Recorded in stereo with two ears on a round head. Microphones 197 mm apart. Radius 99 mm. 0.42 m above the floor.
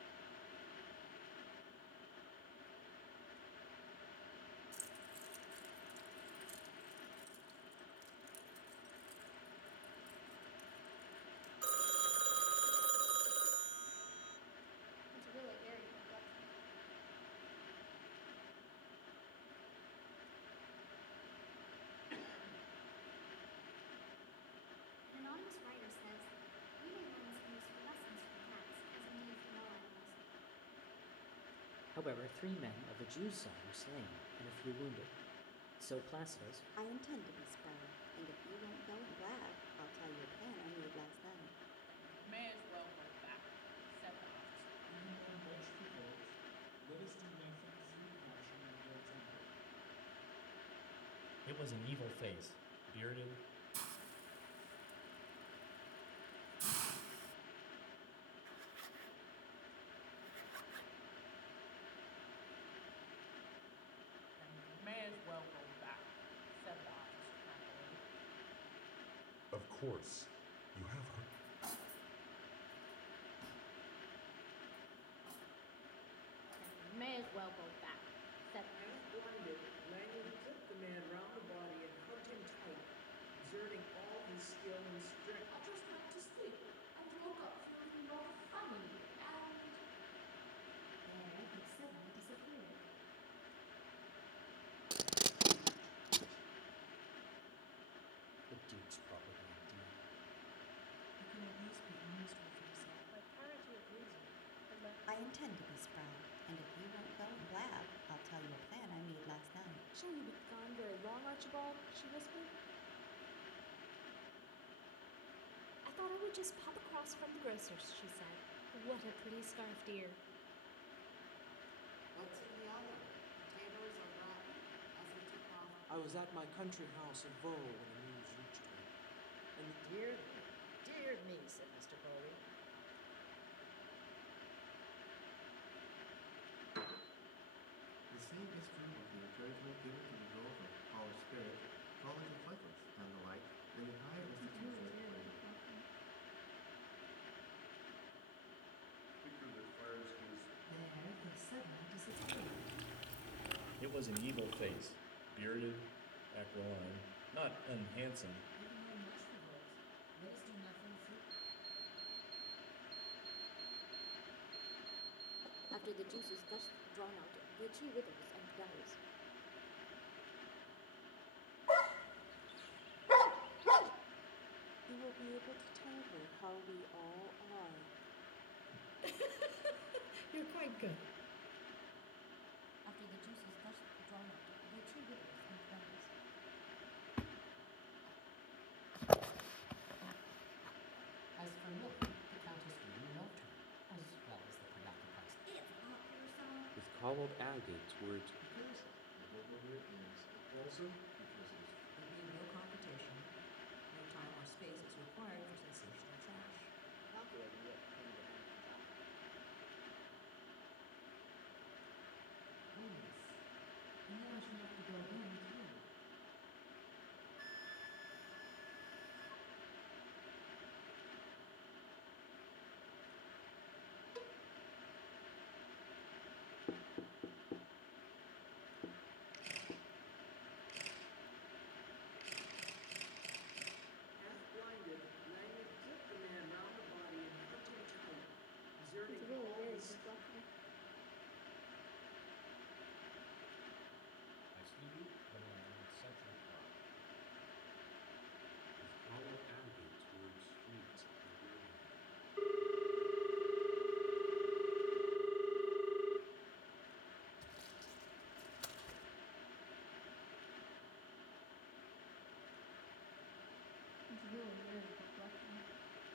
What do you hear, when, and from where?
4.7 s keys jangling: 10° right (ahead or behind), 1.6 m; by 11.5 s 65° right (ahead or behind), 5 m
11.6 s a phone ringing: 25° right (ahead or behind), 0.7 m
15.1 s a woman speaking: centre (ahead or behind), 3 m
22.1 s a cough: 5° left (ahead or behind), 3.5 m
25.1 s a woman speaking: 35° right (ahead or behind), 4.5 m
31.9 s a man speaking: centre (ahead or behind), 1.0 m
36.8 s a woman speaking: 20° left (ahead or behind), 0.8 m
41.9 s a woman speaking: 40° right (ahead or behind), 3 m
44.9 s a man speaking: 35° right (ahead or behind), 9 m
51.5 s a man speaking: 35° left (ahead or behind), 1.4 m
53.7 s a hiss: 65° right (ahead or behind), 0.7 m
58.5 s a zipper: 65° right (ahead or behind), 1.4 m
64.4 s a woman speaking: 10° left (ahead or behind), 3 m
69.5 s a man speaking: 5° right (ahead or behind), 1.3 m
71.3 s cutlery clinking: 20° right (ahead or behind), 2.5 m
76.6 s a woman speaking: 5° left (ahead or behind), 1.2 m
78.8 s a woman speaking: 40° right (ahead or behind), 6.5 m
85.5 s a woman speaking: 80° right, 8.5 m
91.0 s a woman speaking: 65° right (ahead or behind), 9.5 m
94.9 s tape being pulled: 20° right (ahead or behind), 0.6 m
98.5 s a man speaking: 25° right (ahead or behind), 1.8 m
101.2 s a woman speaking: 25° left (ahead or behind), 3 m
103.1 s a woman speaking: 10° right (ahead or behind), 2.5 m
105.1 s a woman speaking: 30° left (ahead or behind), 1.2 m
109.9 s a woman speaking: 20° right (ahead or behind), 1.3 m
115.8 s a woman speaking: 30° right (ahead or behind), 1.5 m
122.1 s a woman speaking: 40° right (ahead or behind), 5 m
125.9 s a woman speaking: 20° right (ahead or behind), 1.2 m
129.8 s a woman speaking: 55° right (ahead or behind), 1.4 m
136.8 s a piano: 50° right (ahead or behind), 7 m
138.1 s a man speaking: 75° right (ahead or behind), 4 m
144.4 s a woman speaking: 55° right (ahead or behind), 3 m
149.2 s a man speaking: 10° left (ahead or behind), 5.5 m
150.7 s a woman speaking: 80° right, 5 m
152.1 s chewing: 30° right (ahead or behind), 3 m
153.8 s a man speaking: 40° right (ahead or behind), 1.6 m
158.6 s a man speaking: 55° right (ahead or behind), 7 m
161.3 s an alarm clock: 25° right (ahead or behind), 7 m
165.7 s a woman speaking: 20° left (ahead or behind), 0.8 m
171.7 s a dog barking: 25° left (ahead or behind), 0.5 m
174.9 s a woman speaking: 20° left (ahead or behind), 0.8 m
178.7 s a giggle: 30° left (ahead or behind), 1.6 m
182.8 s a woman speaking: 25° right (ahead or behind), 3.5 m
187.2 s a thud: 5° left (ahead or behind), 0.5 m
191.4 s a man speaking: 15° right (ahead or behind), 3.5 m
195.5 s a woman speaking: 50° right (ahead or behind), 5.5 m
196.8 s a man speaking: 20° right (ahead or behind), 0.8 m
198.4 s a man speaking: 80° right, 7 m
202.0 s a woman speaking: 10° left (ahead or behind), 4.5 m
207.1 s a man speaking: 35° right (ahead or behind), 1.5 m
212.7 s a woman speaking: 75° right (ahead or behind), 5 m
217.4 s a flute: 15° left (ahead or behind), 2.5 m
224.2 s a cowbell: 5° left (ahead or behind), 1.2 m
226.7 s knocking: 30° left (ahead or behind), 0.5 m
229.3 s a camera shutter: 30° right (ahead or behind), 5.5 m
234.2 s a woman speaking: 40° right (ahead or behind), 5 m
239.1 s a woman speaking: 15° right (ahead or behind), 0.9 m
244.5 s a man speaking: 25° left (ahead or behind), 2.5 m
248.8 s a man speaking: 45° right (ahead or behind), 4.5 m
252.4 s a ringtone: 5° right (ahead or behind), 0.9 m
257.4 s sawing: 5° left (ahead or behind), 5 m
264.1 s a woman speaking: 15° right (ahead or behind), 2.5 m